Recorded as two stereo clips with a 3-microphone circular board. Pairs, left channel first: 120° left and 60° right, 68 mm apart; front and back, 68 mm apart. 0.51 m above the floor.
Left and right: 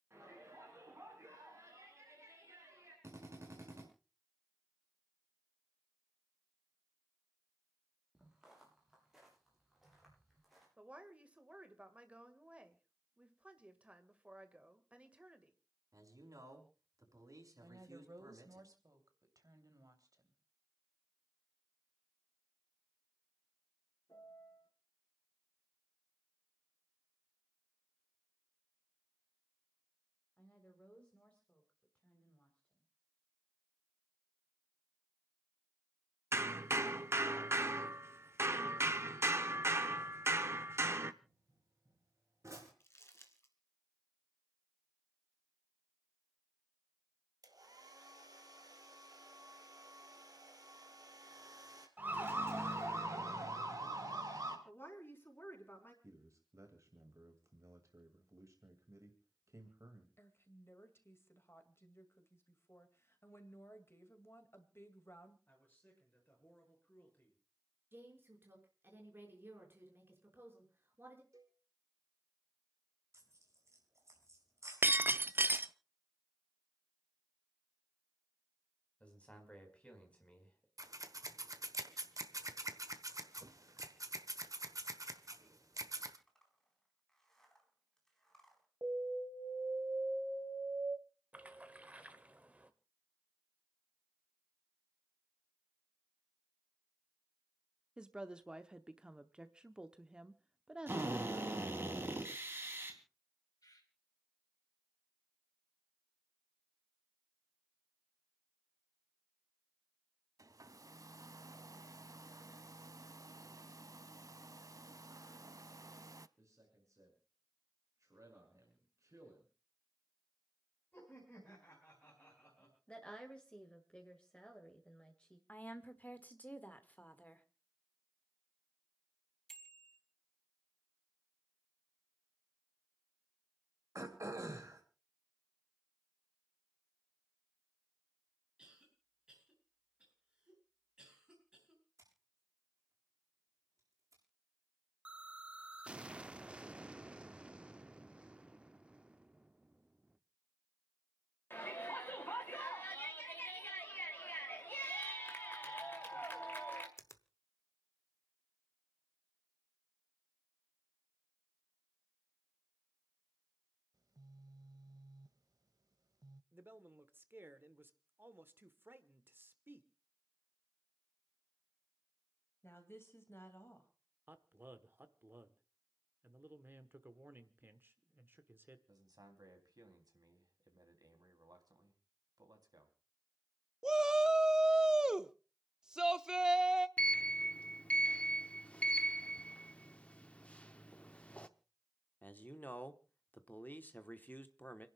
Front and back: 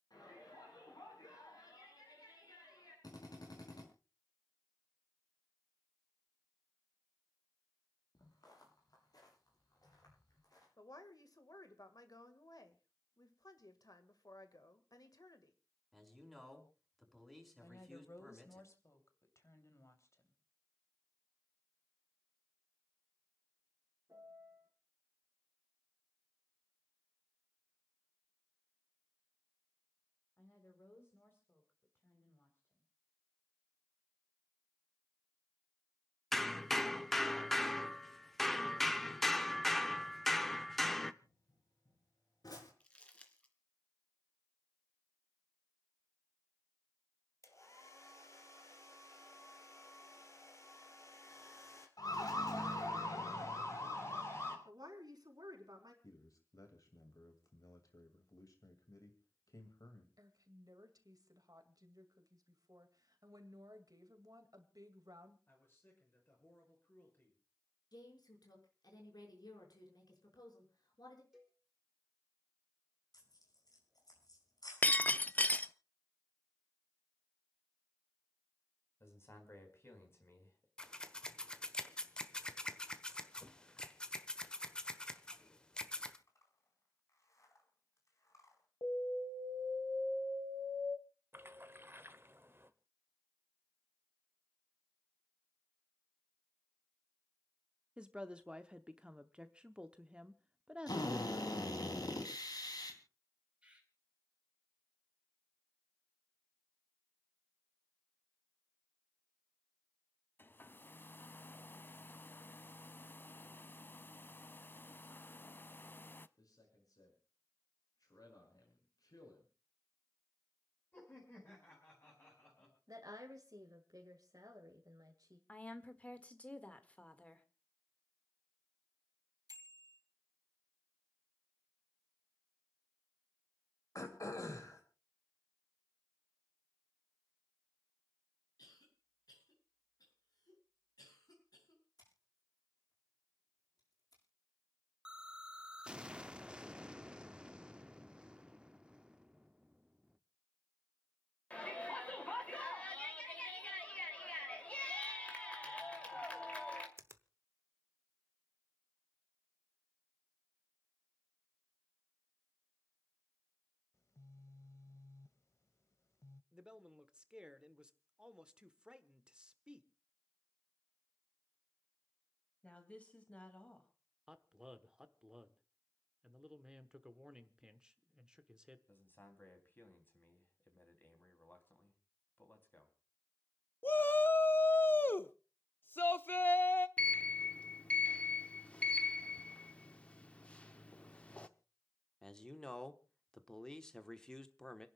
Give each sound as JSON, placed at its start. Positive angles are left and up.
{"t": 0.1, "sound": "a shout", "azimuth_deg": -5, "distance_m": 7.5}
{"t": 3.0, "sound": "a drill", "azimuth_deg": -15, "distance_m": 6.0}
{"t": 8.2, "sound": "footsteps", "azimuth_deg": 20, "distance_m": 8.0}
{"t": 10.8, "sound": "a woman speaking", "azimuth_deg": 10, "distance_m": 1.8}
{"t": 15.9, "sound": "a man speaking", "azimuth_deg": -90, "distance_m": 5.5}
{"t": 17.6, "sound": "a woman speaking", "azimuth_deg": -40, "distance_m": 3.0}
{"t": 24.1, "sound": "a piano", "azimuth_deg": 135, "distance_m": 3.5}
{"t": 30.4, "sound": "a woman speaking", "azimuth_deg": 50, "distance_m": 3.0}
{"t": 36.3, "sound": "hammering", "azimuth_deg": -85, "distance_m": 0.8}
{"t": 41.2, "sound": "a pop", "azimuth_deg": -20, "distance_m": 4.0}
{"t": 42.8, "sound": "crumpling", "azimuth_deg": 70, "distance_m": 2.0}
{"t": 47.4, "sound": "a hair dryer", "azimuth_deg": -40, "distance_m": 2.0}
{"t": 52.0, "sound": "a siren", "azimuth_deg": 0, "distance_m": 3.0}
{"t": 54.6, "sound": "a woman speaking", "azimuth_deg": 175, "distance_m": 4.0}
{"t": 56.0, "sound": "a man speaking", "azimuth_deg": -25, "distance_m": 2.5}
{"t": 60.2, "sound": "a woman speaking", "azimuth_deg": 165, "distance_m": 2.0}
{"t": 65.5, "sound": "a man speaking", "azimuth_deg": 55, "distance_m": 7.0}
{"t": 67.9, "sound": "a woman speaking", "azimuth_deg": -5, "distance_m": 5.5}
{"t": 71.3, "sound": "a cowbell", "azimuth_deg": -95, "distance_m": 5.0}
{"t": 73.1, "sound": "tearing paper", "azimuth_deg": -20, "distance_m": 5.5}
{"t": 74.8, "sound": "breaking glass", "azimuth_deg": -40, "distance_m": 0.5}
{"t": 79.0, "sound": "a man speaking", "azimuth_deg": 50, "distance_m": 4.5}
{"t": 80.8, "sound": "scissors", "azimuth_deg": -75, "distance_m": 1.2}
{"t": 86.3, "sound": "a zipper", "azimuth_deg": 40, "distance_m": 4.5}
{"t": 88.8, "sound": "an alarm", "azimuth_deg": -10, "distance_m": 2.0}
{"t": 91.3, "sound": "a splash", "azimuth_deg": -125, "distance_m": 1.1}
{"t": 98.0, "sound": "a woman speaking", "azimuth_deg": -120, "distance_m": 0.8}
{"t": 100.9, "sound": "a drill", "azimuth_deg": -5, "distance_m": 3.0}
{"t": 103.6, "sound": "a bird", "azimuth_deg": 110, "distance_m": 3.5}
{"t": 110.4, "sound": "a hair dryer", "azimuth_deg": -55, "distance_m": 0.6}
{"t": 116.4, "sound": "a man speaking", "azimuth_deg": -25, "distance_m": 6.0}
{"t": 120.9, "sound": "laughter", "azimuth_deg": 60, "distance_m": 4.5}
{"t": 122.9, "sound": "a woman speaking", "azimuth_deg": -165, "distance_m": 1.9}
{"t": 125.5, "sound": "a woman speaking", "azimuth_deg": 65, "distance_m": 1.6}
{"t": 129.5, "sound": "a bicycle bell", "azimuth_deg": -155, "distance_m": 3.0}
{"t": 133.9, "sound": "throat clearing", "azimuth_deg": -30, "distance_m": 2.5}
{"t": 138.6, "sound": "a cough", "azimuth_deg": 15, "distance_m": 8.0}
{"t": 142.0, "sound": "scissors", "azimuth_deg": -20, "distance_m": 7.0}
{"t": 145.1, "sound": "an explosion", "azimuth_deg": -115, "distance_m": 0.7}
{"t": 151.5, "sound": "a shout", "azimuth_deg": 70, "distance_m": 2.5}
{"t": 157.0, "sound": "a finger snap", "azimuth_deg": 145, "distance_m": 0.9}
{"t": 163.9, "sound": "a phone buzzing", "azimuth_deg": -45, "distance_m": 0.6}
{"t": 166.5, "sound": "a man speaking", "azimuth_deg": -105, "distance_m": 1.2}
{"t": 172.6, "sound": "a woman speaking", "azimuth_deg": 70, "distance_m": 2.5}
{"t": 174.3, "sound": "a man speaking", "azimuth_deg": -105, "distance_m": 1.2}
{"t": 178.9, "sound": "a man speaking", "azimuth_deg": -60, "distance_m": 3.0}
{"t": 183.8, "sound": "a shout", "azimuth_deg": 10, "distance_m": 0.7}
{"t": 187.0, "sound": "a sliding door", "azimuth_deg": 60, "distance_m": 0.8}
{"t": 192.2, "sound": "a man speaking", "azimuth_deg": 75, "distance_m": 1.1}